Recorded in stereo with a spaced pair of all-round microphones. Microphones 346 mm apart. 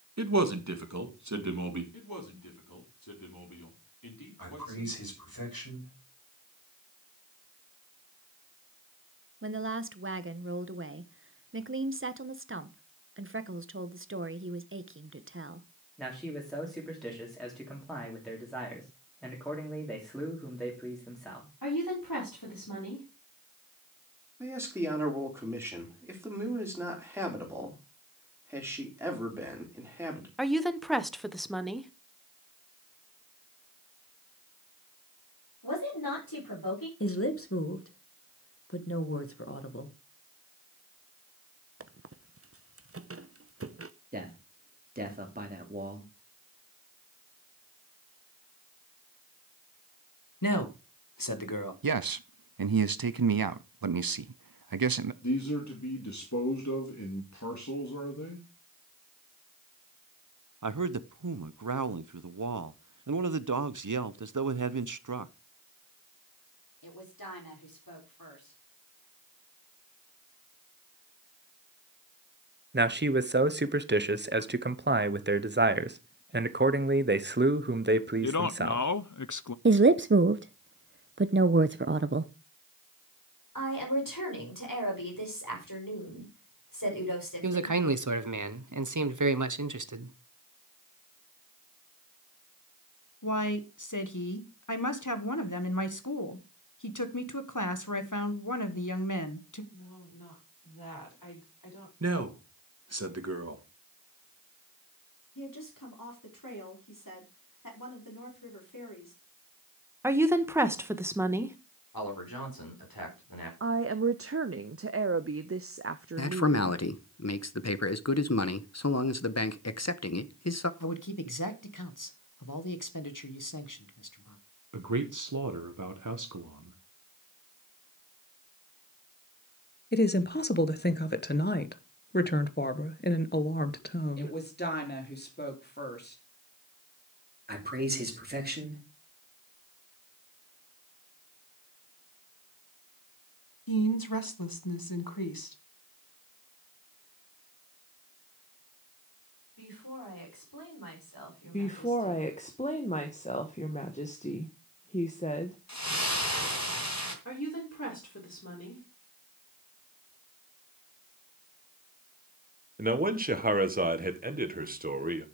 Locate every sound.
0.2 s a man speaking: 50° right (ahead or behind), 1.6 m; by 1.8 s 55° right (ahead or behind), 2.5 m
1.9 s a man speaking: 75° left (ahead or behind), 3.5 m
4.4 s a man speaking: 85° left, 7 m
9.4 s a woman speaking: 35° right (ahead or behind), 1.0 m
16.0 s a man speaking: centre (ahead or behind), 3 m
21.6 s a woman speaking: 75° left (ahead or behind), 5 m
24.4 s a man speaking: 5° right (ahead or behind), 3.5 m
30.4 s a woman speaking: centre (ahead or behind), 0.9 m
35.6 s a woman speaking: 85° left, 6 m
37.0 s a woman speaking: 40° left (ahead or behind), 1.6 m
41.8 s a squeak: 40° right (ahead or behind), 0.7 m
44.1 s a man speaking: 25° right (ahead or behind), 3 m
50.4 s a man speaking: 70° left (ahead or behind), 1.5 m
51.8 s a man speaking: 80° right, 0.6 m
55.2 s a man speaking: 50° left (ahead or behind), 2 m
60.6 s a man speaking: 60° right (ahead or behind), 0.7 m
66.8 s a woman speaking: 80° left, 4.5 m
72.7 s a man speaking: 30° right (ahead or behind), 1.0 m
78.2 s a man speaking: 60° left (ahead or behind), 0.6 m
79.7 s a woman speaking: 35° right (ahead or behind), 0.6 m
83.5 s a woman speaking: 70° left (ahead or behind), 5 m
87.4 s a man speaking: 60° right (ahead or behind), 1.1 m
93.2 s a woman speaking: 60° left (ahead or behind), 1.5 m
99.7 s a woman speaking: 80° left, 6.5 m
102.0 s a man speaking: 45° right (ahead or behind), 1.7 m
105.3 s a woman speaking: 65° left (ahead or behind), 4.5 m
110.0 s a woman speaking: 5° right (ahead or behind), 1.0 m
111.9 s a man speaking: 85° left, 4 m
113.6 s a woman speaking: 40° right (ahead or behind), 0.5 m
116.2 s a man speaking: 45° left (ahead or behind), 0.8 m
120.8 s a man speaking: 65° left (ahead or behind), 1.4 m
124.7 s a man speaking: 60° right (ahead or behind), 1.1 m
129.9 s a woman speaking: 30° left (ahead or behind), 0.9 m
134.2 s a woman speaking: 30° left (ahead or behind), 3 m
137.5 s a man speaking: 25° right (ahead or behind), 3 m
143.7 s a woman speaking: 80° left, 1.6 m
149.6 s a woman speaking: 80° left, 5.5 m
151.5 s a woman speaking: 20° left (ahead or behind), 1.0 m
155.7 s a splash: 50° left (ahead or behind), 2.5 m
157.2 s a woman speaking: 50° left (ahead or behind), 5 m
162.8 s a man speaking: 25° right (ahead or behind), 1.4 m